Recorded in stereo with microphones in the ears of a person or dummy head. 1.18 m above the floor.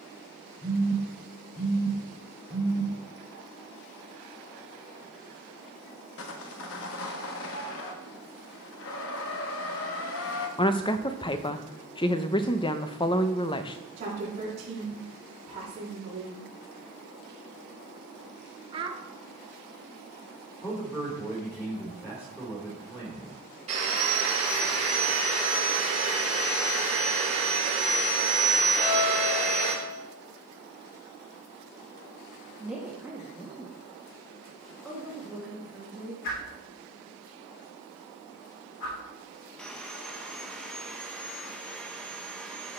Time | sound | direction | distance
0.6 | a phone buzzing | 55° left (ahead or behind) | 5.5 m
6.2 | sawing | 70° left (ahead or behind) | 1.1 m
10.6 | a woman speaking | 20° left (ahead or behind) | 0.6 m
14.0 | a woman speaking | 30° right (ahead or behind) | 3.5 m
18.7 | a child speaking | 30° right (ahead or behind) | 1.1 m
20.6 | a man speaking | 15° left (ahead or behind) | 3 m
23.7 | sawing | 35° right (ahead or behind) | 4.5 m
28.7 | a violin | 45° left (ahead or behind) | 3 m
32.6 | a woman speaking | 5° right (ahead or behind) | 1.3 m
36.2 | a whoosh | 60° left (ahead or behind) | 3.5 m
39.6 | sawing | 5° left (ahead or behind) | 0.6 m